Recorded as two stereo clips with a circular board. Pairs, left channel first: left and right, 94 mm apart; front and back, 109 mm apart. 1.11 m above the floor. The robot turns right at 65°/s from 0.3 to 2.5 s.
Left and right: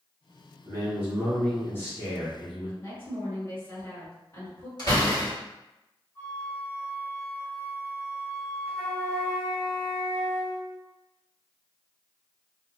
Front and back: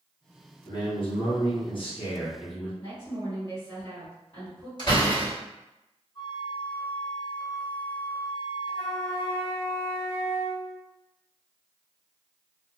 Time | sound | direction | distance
0.7 | a man speaking | 45° right | 1.0 m
2.8 | a woman speaking | 45° left | 1.6 m
4.8 | a door slam | 45° left | 1.7 m
6.2 | a flute | 50° left | 1.9 m
8.7 | a flute | 150° right | 1.0 m